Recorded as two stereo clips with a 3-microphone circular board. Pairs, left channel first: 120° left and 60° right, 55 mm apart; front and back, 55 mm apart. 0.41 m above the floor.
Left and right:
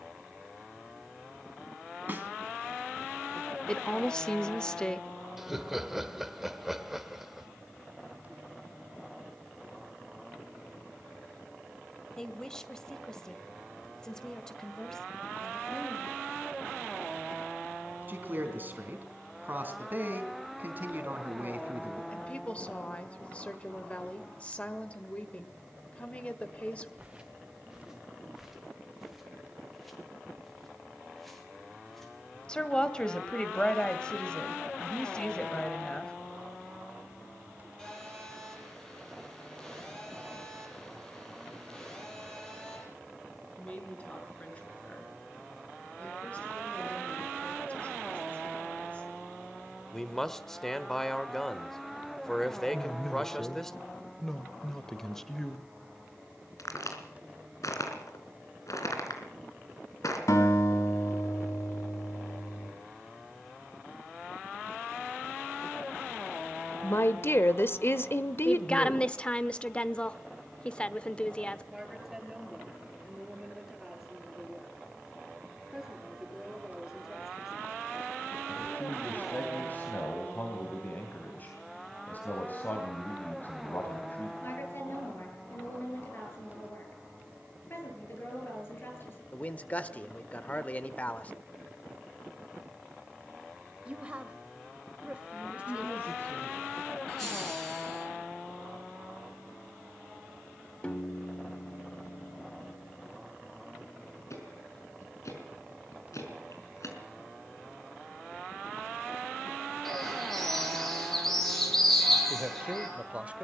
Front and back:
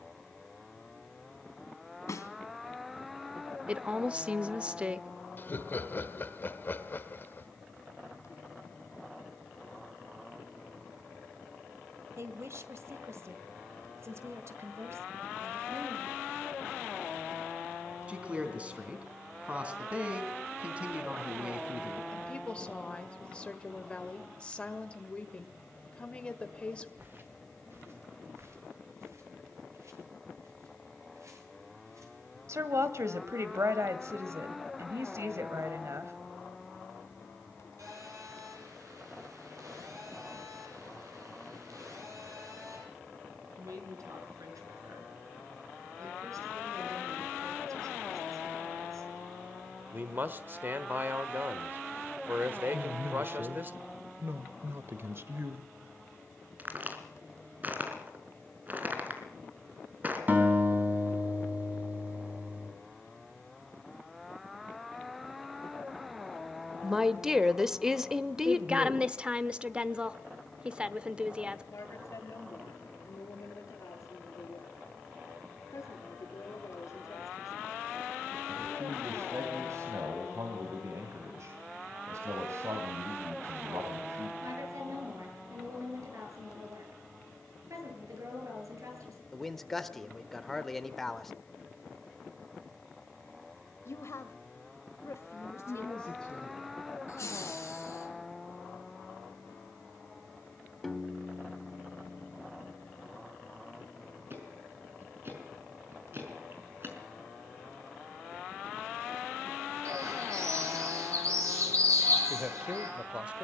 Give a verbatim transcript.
It almost seems a mistake. They wish for secrecy, since we are to converse with the King of Moon. She cleared the strait, crossed the bay, continued on her way through the... And people saw I through the circular valley, silent and weeping, coming at the pace... Sir Walter is a pretty bright-eyed citizen, and he sees it right enough. He made me talk French with her. My first ever identity crisis was We must stand by our guns, for if they can oh, crush no, us this... No, not against you. My dear, this is indeed... We've got him this time, Mister Denzel, he said with enthusiasm. Margaret said no more, and the woman went to ask him who they were. Presently, the girl arose and dressed herself. A huge recycled snow hung over the anchorage, as though of soggy leaves and rotten trees. Margaret said no more, and the woman went about some of her work. Presently, the girl arose and dressed herself. The wind's gusty, and we've got hardly any ballast. You have refused me. He hesitated. You have killed McCloskey.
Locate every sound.
2.1 s a snare drum: 10° right, 2 m
3.7 s a woman speaking: 165° left, 0.8 m
5.4 s laughter: 20° left, 1.7 m
12.2 s a woman speaking: 165° right, 1.9 m
18.1 s a man speaking: 115° right, 3.5 m
22.1 s a woman speaking: 60° left, 1.7 m
27.0 s footsteps: 130° right, 1.8 m; by 32.1 s 155° right, 6.5 m
32.5 s a woman speaking: 170° right, 1.8 m
37.8 s a phone buzzing: 160° right, 9 m
43.6 s a woman speaking: 175° right, 5.5 m
49.9 s a man speaking: 160° right, 1.3 m
52.7 s a man speaking: 160° right, 1.2 m
56.6 s a crack: 125° left, 3 m
60.3 s a guitar: 125° left, 4 m
66.8 s a woman speaking: 105° left, 1.0 m
68.5 s a woman speaking: 150° left, 0.8 m
71.7 s a woman speaking: 25° left, 8.5 m
78.5 s a man speaking: 170° left, 3 m
84.4 s a woman speaking: 165° left, 7.5 m
89.3 s a man speaking: 80° left, 1.2 m
93.8 s a woman speaking: straight ahead, 1.6 m
95.7 s a woman speaking: 75° left, 4.5 m
97.1 s laughter: 35° left, 5.5 m
100.8 s a piano: 85° left, 1.2 m
104.3 s ticking: 135° left, 5 m
109.8 s a bird: 160° right, 6.5 m
112.3 s a man speaking: 120° right, 1.2 m